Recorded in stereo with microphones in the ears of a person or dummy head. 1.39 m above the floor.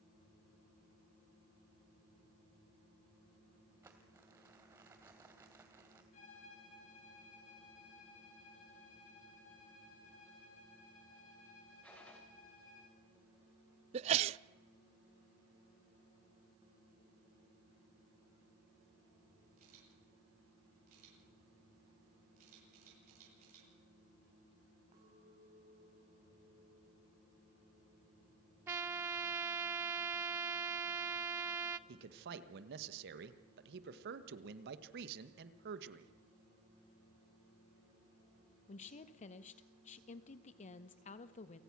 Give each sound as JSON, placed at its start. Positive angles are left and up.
{"t": 3.8, "sound": "crumpling", "side_deg": -15, "distance_m": 2.5}
{"t": 6.1, "sound": "a violin", "side_deg": 45, "distance_m": 7.5}
{"t": 11.8, "sound": "a gunshot", "side_deg": 5, "distance_m": 3.0}
{"t": 13.9, "sound": "a sneeze", "side_deg": -30, "distance_m": 0.5}
{"t": 19.6, "sound": "a camera shutter", "side_deg": -45, "distance_m": 8.5}
{"t": 24.9, "sound": "a clink", "side_deg": -40, "distance_m": 6.5}
{"t": 28.7, "sound": "a trumpet", "side_deg": -15, "distance_m": 0.6}
{"t": 31.9, "sound": "a man speaking", "side_deg": -60, "distance_m": 1.5}
{"t": 38.7, "sound": "a woman speaking", "side_deg": 40, "distance_m": 1.5}